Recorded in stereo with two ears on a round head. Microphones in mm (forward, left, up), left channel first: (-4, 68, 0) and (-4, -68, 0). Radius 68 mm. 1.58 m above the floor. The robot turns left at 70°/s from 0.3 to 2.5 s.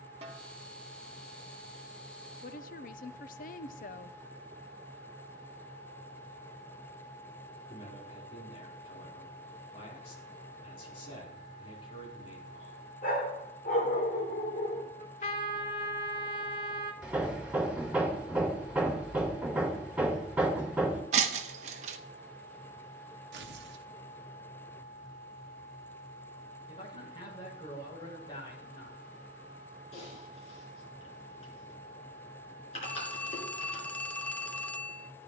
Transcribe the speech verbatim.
What is your reason for saying so? The meadow had been there, however, by accident, as he said, and had carried the maiden off. If I can't have that girl, I would rather die than not.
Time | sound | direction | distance
0.2 | a snare drum | 40° right (ahead or behind) | 1.4 m
2.4 | a woman speaking | 55° left (ahead or behind) | 0.6 m
7.7 | a man speaking | 40° left (ahead or behind) | 4 m
13.0 | a dog barking | 55° left (ahead or behind) | 2.5 m
15.0 | a trumpet | 55° left (ahead or behind) | 2.5 m
17.0 | hammering | 5° right (ahead or behind) | 1.4 m
21.1 | breaking glass | 45° right (ahead or behind) | 0.9 m
23.3 | tearing paper | 85° right | 0.9 m
26.7 | a man speaking | 30° left (ahead or behind) | 6.5 m
29.9 | typing on a keyboard | 45° left (ahead or behind) | 5 m
32.8 | a phone ringing | 10° left (ahead or behind) | 0.6 m